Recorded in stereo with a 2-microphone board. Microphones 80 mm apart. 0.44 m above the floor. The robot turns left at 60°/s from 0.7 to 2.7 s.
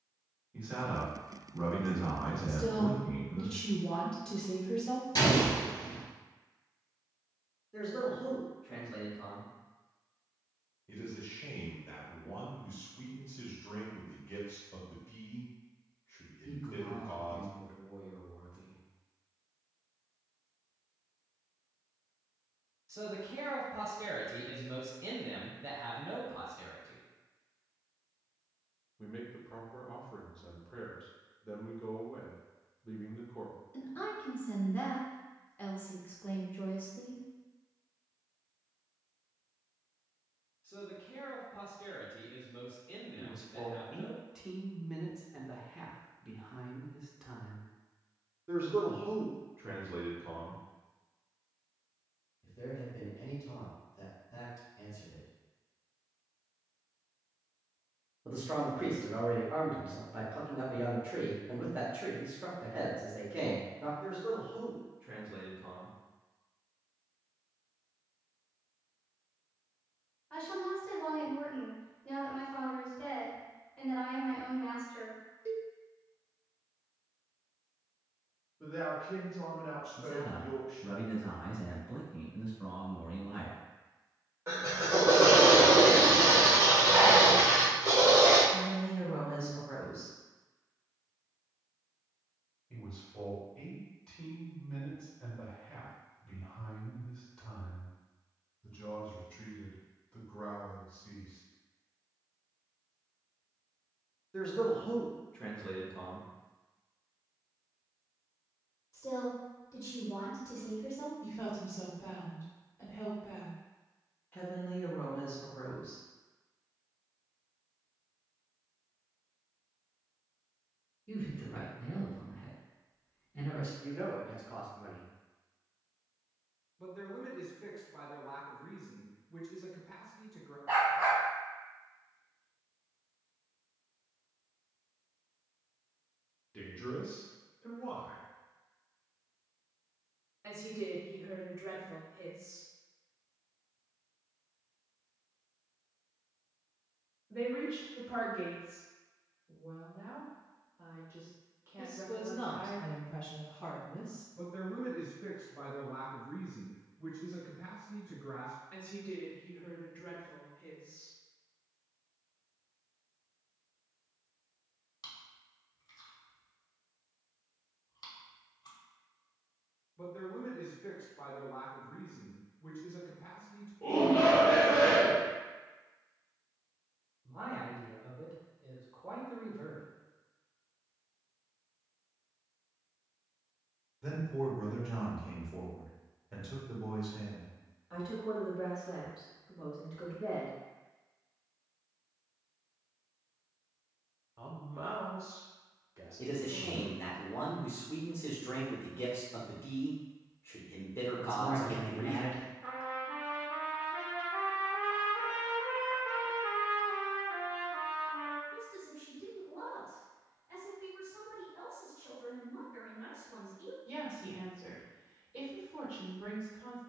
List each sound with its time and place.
0.5 s a man speaking: 20° right (ahead or behind), 1.3 m; by 3.5 s 15° left (ahead or behind), 1.3 m
2.5 s a woman speaking: 5° left (ahead or behind), 0.8 m; by 5.5 s 10° left (ahead or behind), 0.8 m
5.2 s an explosion: 70° left (ahead or behind), 0.9 m
7.7 s a man speaking: 5° left (ahead or behind), 1.4 m
10.9 s a man speaking: 35° left (ahead or behind), 1.2 m
16.4 s a man speaking: 20° right (ahead or behind), 0.7 m
22.9 s a man speaking: 45° right (ahead or behind), 1.1 m
29.0 s a man speaking: 10° left (ahead or behind), 0.7 m
33.7 s a woman speaking: 25° left (ahead or behind), 0.8 m
40.6 s a man speaking: 25° left (ahead or behind), 1.0 m
43.2 s a man speaking: 10° right (ahead or behind), 0.8 m
48.5 s a man speaking: 30° right (ahead or behind), 0.8 m
52.4 s a man speaking: 50° left (ahead or behind), 1.3 m
58.2 s a man speaking: 25° right (ahead or behind), 0.9 m
64.0 s a man speaking: 20° right (ahead or behind), 1.2 m
70.3 s a woman speaking: 10° left (ahead or behind), 1.9 m
75.5 s a cowbell: 30° right (ahead or behind), 0.6 m
78.6 s a man speaking: centre (ahead or behind), 1.5 m
80.0 s a man speaking: 15° right (ahead or behind), 1.5 m
84.5 s a drill: 35° right (ahead or behind), 1.3 m
88.5 s a woman speaking: 35° right (ahead or behind), 1.4 m
92.7 s a man speaking: 10° left (ahead or behind), 1.7 m
98.6 s a man speaking: 20° left (ahead or behind), 1.7 m
104.3 s a man speaking: 10° left (ahead or behind), 0.8 m
108.9 s a woman speaking: 45° left (ahead or behind), 1.7 m
111.2 s a woman speaking: 40° left (ahead or behind), 1.4 m
114.3 s a woman speaking: 25° left (ahead or behind), 0.8 m
121.1 s a man speaking: 25° left (ahead or behind), 1.6 m
123.8 s a man speaking: 15° right (ahead or behind), 1.0 m
126.8 s a man speaking: centre (ahead or behind), 1.0 m
130.7 s a dog barking: 35° right (ahead or behind), 1.1 m
136.5 s a man speaking: 20° left (ahead or behind), 0.9 m
140.4 s a woman speaking: 40° right (ahead or behind), 1.4 m
147.3 s a woman speaking: 15° right (ahead or behind), 1.6 m
149.5 s a woman speaking: 35° right (ahead or behind), 1.2 m
151.8 s a woman speaking: 15° left (ahead or behind), 0.7 m
154.3 s a man speaking: 15° right (ahead or behind), 1.5 m
158.7 s a woman speaking: 20° left (ahead or behind), 0.9 m
165.0 s chewing: 70° left (ahead or behind), 0.8 m
170.0 s a man speaking: 30° left (ahead or behind), 0.9 m
173.8 s a shout: 25° left (ahead or behind), 1.0 m
177.2 s a man speaking: 20° right (ahead or behind), 1.1 m
184.0 s a man speaking: 5° right (ahead or behind), 1.3 m
187.9 s a woman speaking: 5° right (ahead or behind), 1.2 m
194.4 s a man speaking: 40° right (ahead or behind), 1.0 m
196.2 s a man speaking: 35° left (ahead or behind), 0.9 m
201.2 s a man speaking: 30° left (ahead or behind), 0.8 m
202.6 s a trumpet: 20° right (ahead or behind), 0.6 m
208.5 s a woman speaking: 40° right (ahead or behind), 1.6 m
213.8 s a woman speaking: 20° right (ahead or behind), 1.5 m